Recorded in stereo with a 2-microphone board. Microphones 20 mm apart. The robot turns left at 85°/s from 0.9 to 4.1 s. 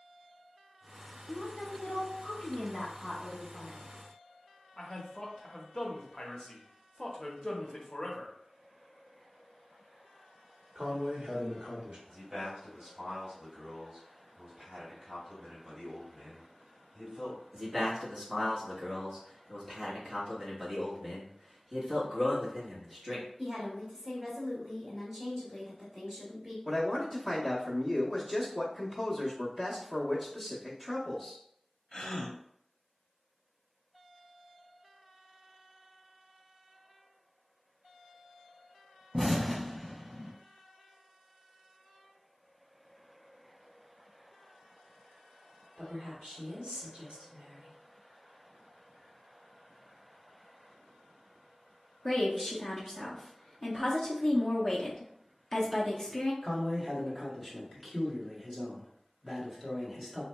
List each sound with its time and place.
1.3 s a woman speaking: straight behind, 0.8 m; by 3.8 s 35° right, 0.8 m
4.8 s a man speaking: 35° left (ahead or behind), 0.8 m
10.8 s a man speaking: 60° right (ahead or behind), 1.1 m
12.1 s a man speaking: 40° right (ahead or behind), 1.6 m
17.5 s a man speaking: 25° right (ahead or behind), 1.1 m
23.4 s a woman speaking: 10° right (ahead or behind), 1.0 m
26.6 s a man speaking: 5° right (ahead or behind), 0.8 m
31.9 s a gasp: 40° left (ahead or behind), 0.5 m
39.1 s an explosion: 5° right (ahead or behind), 0.9 m
45.8 s a woman speaking: 55° right (ahead or behind), 1.4 m
52.0 s a woman speaking: 20° left (ahead or behind), 0.6 m
56.4 s a man speaking: 5° left (ahead or behind), 1.2 m